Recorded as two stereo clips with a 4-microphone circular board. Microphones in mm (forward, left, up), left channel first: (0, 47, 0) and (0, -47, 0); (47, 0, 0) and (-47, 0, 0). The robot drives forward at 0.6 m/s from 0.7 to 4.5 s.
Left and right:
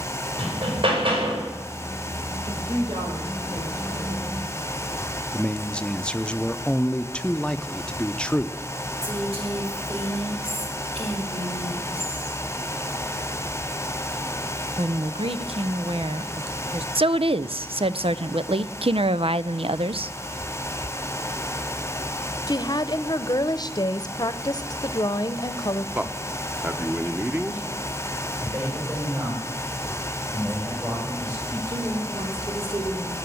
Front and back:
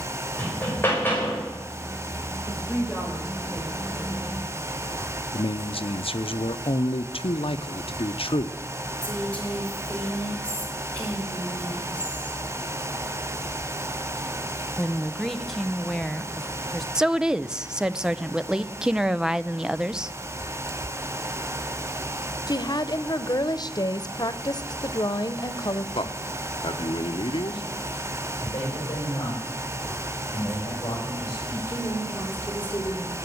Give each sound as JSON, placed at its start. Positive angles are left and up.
{"t": 0.4, "sound": "hammering", "azimuth_deg": -65, "distance_m": 5.5}
{"t": 2.5, "sound": "a woman speaking", "azimuth_deg": -100, "distance_m": 6.5}
{"t": 5.3, "sound": "a man speaking", "azimuth_deg": 10, "distance_m": 0.7}
{"t": 9.0, "sound": "a woman speaking", "azimuth_deg": -75, "distance_m": 6.5}
{"t": 14.8, "sound": "a woman speaking", "azimuth_deg": -85, "distance_m": 1.0}
{"t": 16.9, "sound": "a woman speaking", "azimuth_deg": -95, "distance_m": 0.6}
{"t": 22.5, "sound": "a woman speaking", "azimuth_deg": 45, "distance_m": 0.8}
{"t": 25.9, "sound": "a man speaking", "azimuth_deg": -15, "distance_m": 1.2}
{"t": 28.4, "sound": "a man speaking", "azimuth_deg": -40, "distance_m": 9.0}
{"t": 31.7, "sound": "a woman speaking", "azimuth_deg": -70, "distance_m": 5.5}